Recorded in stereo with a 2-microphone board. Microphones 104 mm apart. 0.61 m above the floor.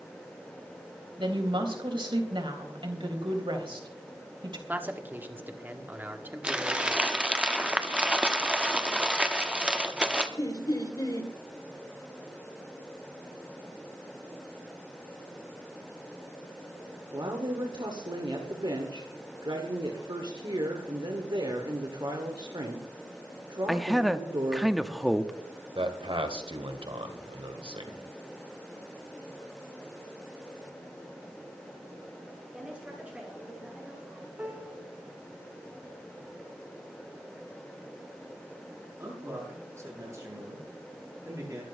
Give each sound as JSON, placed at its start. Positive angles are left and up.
{"t": 1.2, "sound": "a woman speaking", "side_deg": -50, "distance_m": 3.5}
{"t": 4.7, "sound": "a man speaking", "side_deg": -20, "distance_m": 1.7}
{"t": 6.4, "sound": "crumpling", "side_deg": -10, "distance_m": 1.2}
{"t": 10.4, "sound": "laughter", "side_deg": 35, "distance_m": 2.5}
{"t": 17.1, "sound": "a woman speaking", "side_deg": -45, "distance_m": 2.0}
{"t": 23.7, "sound": "a man speaking", "side_deg": -5, "distance_m": 0.9}
{"t": 25.8, "sound": "a man speaking", "side_deg": -60, "distance_m": 2.5}
{"t": 32.5, "sound": "a woman speaking", "side_deg": -10, "distance_m": 8.5}
{"t": 34.4, "sound": "a piano", "side_deg": -15, "distance_m": 1.6}
{"t": 39.0, "sound": "a man speaking", "side_deg": -30, "distance_m": 9.0}